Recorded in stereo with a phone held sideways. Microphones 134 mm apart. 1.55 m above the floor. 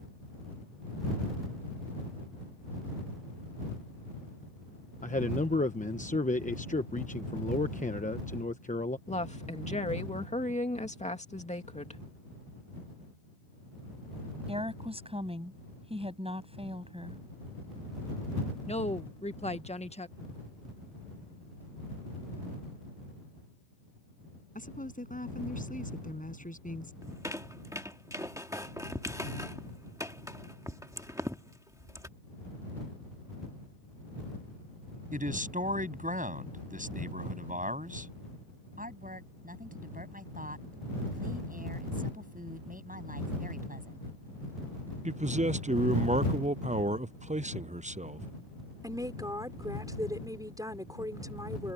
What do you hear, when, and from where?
5.0 s a man speaking: 65° left (ahead or behind)
9.1 s a woman speaking: 55° left (ahead or behind)
14.5 s a woman speaking: 45° right (ahead or behind)
18.7 s a woman speaking: 50° left (ahead or behind)
24.6 s a woman speaking: 75° left (ahead or behind)
27.0 s a squeak: 20° right (ahead or behind)
35.1 s a man speaking: 70° right (ahead or behind)
38.8 s a woman speaking: 85° right
45.0 s a man speaking: 60° right (ahead or behind)
48.8 s a woman speaking: 25° right (ahead or behind)